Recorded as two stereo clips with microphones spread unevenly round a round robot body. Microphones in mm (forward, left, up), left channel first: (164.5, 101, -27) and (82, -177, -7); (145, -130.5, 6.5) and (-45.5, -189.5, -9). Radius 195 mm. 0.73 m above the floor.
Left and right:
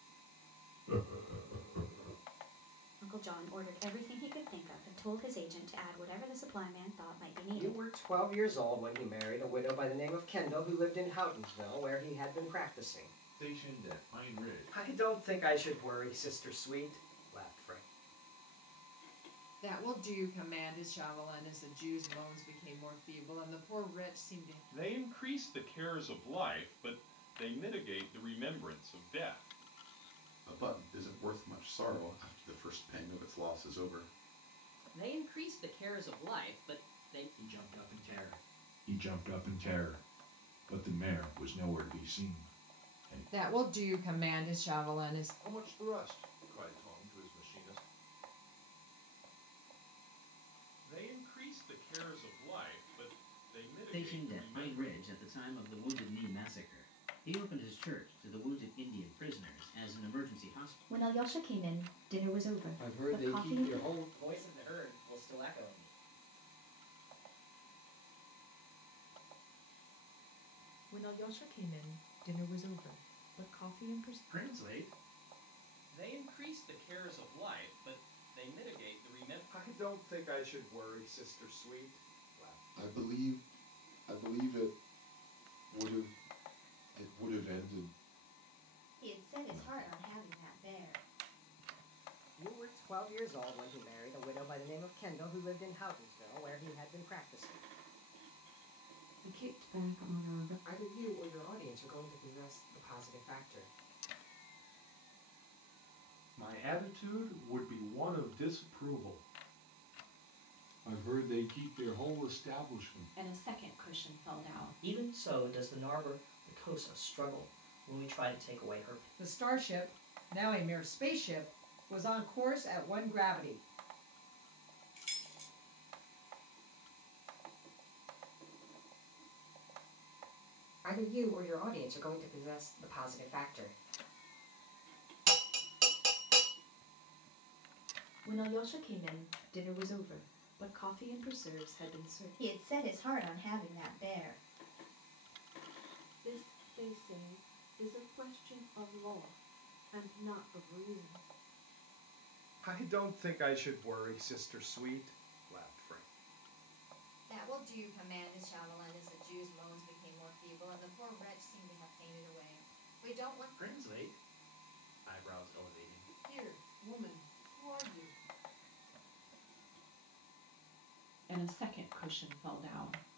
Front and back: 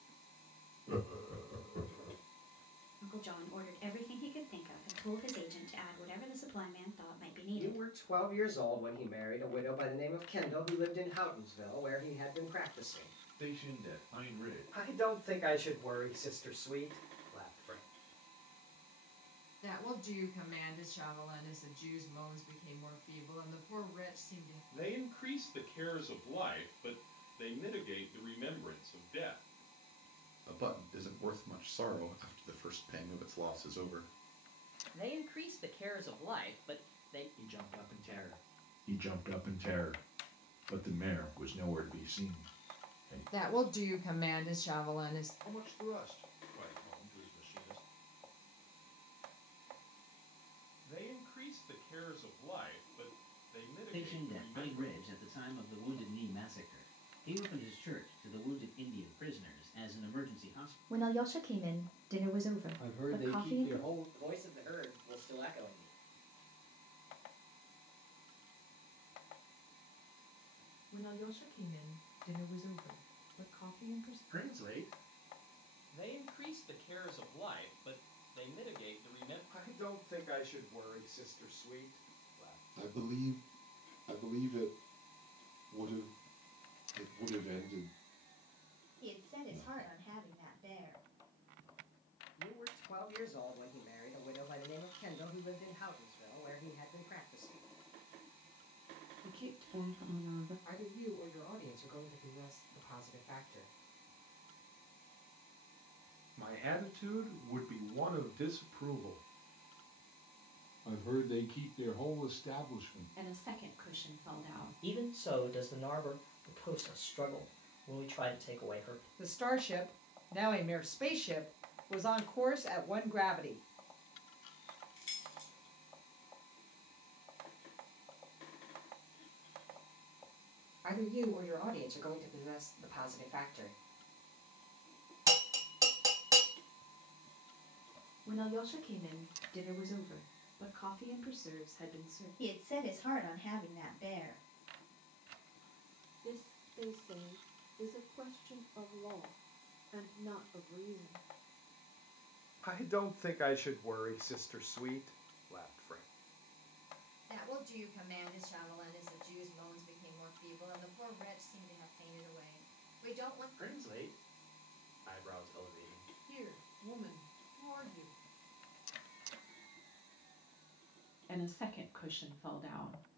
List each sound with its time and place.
0.9 s laughter: 95° right, 1.8 m; by 2.2 s 115° right, 1.4 m
3.0 s a woman speaking: 25° right, 1.1 m
7.5 s a man speaking: 15° right, 1.1 m
13.4 s a man speaking: 155° right, 1.0 m
14.7 s a man speaking: 105° left, 0.7 m
19.6 s a woman speaking: 10° left, 1.0 m
24.7 s a man speaking: 10° right, 1.4 m
30.5 s a man speaking: 155° right, 0.6 m
34.9 s a man speaking: 90° right, 0.9 m
37.4 s a man speaking: 75° right, 1.3 m
38.9 s a man speaking: 130° right, 0.7 m
43.3 s a woman speaking: 45° right, 0.5 m
45.4 s a man speaking: 30° right, 1.2 m
50.9 s a man speaking: 60° right, 1.5 m
53.9 s a man speaking: 55° left, 0.9 m
60.9 s a woman speaking: 155° right, 0.5 m
62.8 s a man speaking: 95° left, 0.7 m
64.1 s a man speaking: 125° right, 1.3 m
70.9 s a woman speaking: 35° left, 0.6 m
74.3 s a man speaking: 135° right, 1.9 m
75.9 s a man speaking: 50° right, 1.3 m
79.5 s a man speaking: 30° right, 1.1 m
82.8 s a man speaking: 115° right, 1.0 m
89.0 s a woman speaking: 155° right, 1.1 m
92.4 s a man speaking: straight ahead, 0.5 m
99.2 s a woman speaking: 100° right, 1.4 m
100.7 s a man speaking: 95° left, 0.9 m
106.4 s a man speaking: 170° right, 0.7 m
110.8 s a man speaking: 50° right, 1.4 m
113.2 s a woman speaking: 145° right, 1.0 m
114.8 s a man speaking: 65° right, 1.3 m
119.2 s a woman speaking: 90° right, 0.7 m
125.0 s keys jangling: 5° left, 1.1 m
130.8 s a man speaking: 150° left, 0.8 m
135.3 s a bell: 85° right, 1.0 m
138.3 s a woman speaking: 125° left, 0.6 m
142.4 s a woman speaking: 30° right, 1.3 m
146.2 s a woman speaking: 95° right, 1.6 m
152.6 s a man speaking: 65° right, 0.5 m
157.3 s a woman speaking: 135° right, 1.2 m
163.6 s a man speaking: 95° right, 1.7 m
166.3 s a woman speaking: 165° right, 0.9 m
171.3 s a woman speaking: 60° right, 0.9 m